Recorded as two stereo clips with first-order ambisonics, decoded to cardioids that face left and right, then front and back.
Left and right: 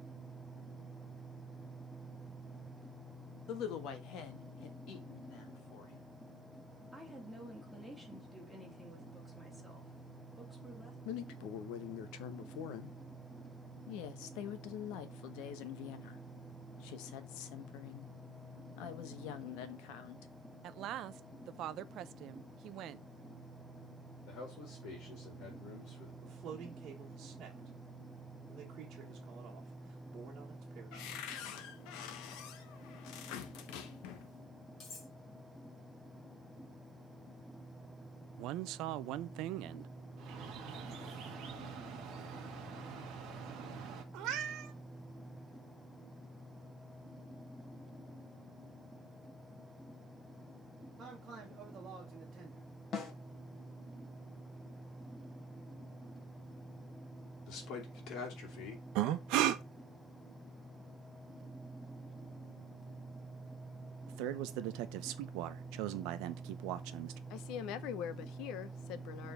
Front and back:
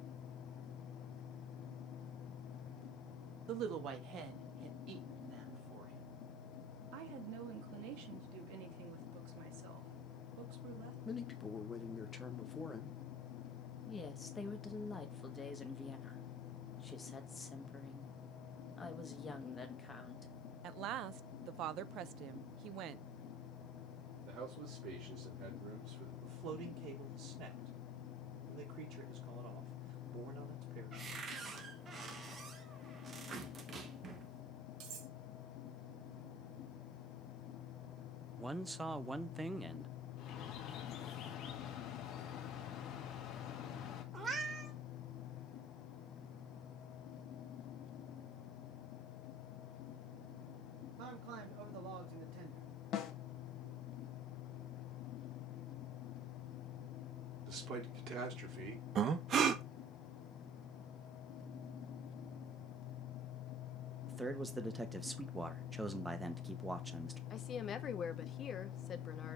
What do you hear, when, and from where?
3.5 s a woman speaking: 135° left, 1.4 m; by 6.1 s 125° left, 3 m
6.9 s a woman speaking: straight behind, 2 m
11.1 s a man speaking: 70° left, 1.1 m
13.9 s a woman speaking: 75° left, 1.3 m
20.6 s a woman speaking: 135° right, 0.6 m
24.3 s a man speaking: 130° left, 3 m
26.2 s a man speaking: 145° right, 1.5 m
30.9 s a cupboard door: 110° left, 1.1 m
34.8 s cutlery clinking: 145° left, 2.0 m
38.4 s a man speaking: 95° right, 0.5 m
40.2 s a bird: 40° right, 1.5 m
44.1 s a cat meowing: 110° right, 1.5 m
51.0 s a man speaking: 160° right, 1.5 m
52.9 s a snare drum: 35° left, 1.6 m
57.5 s a man speaking: 135° left, 3 m
59.0 s breathing: 120° right, 1.0 m
64.1 s a man speaking: 95° right, 1.0 m
67.3 s a woman speaking: 60° left, 0.8 m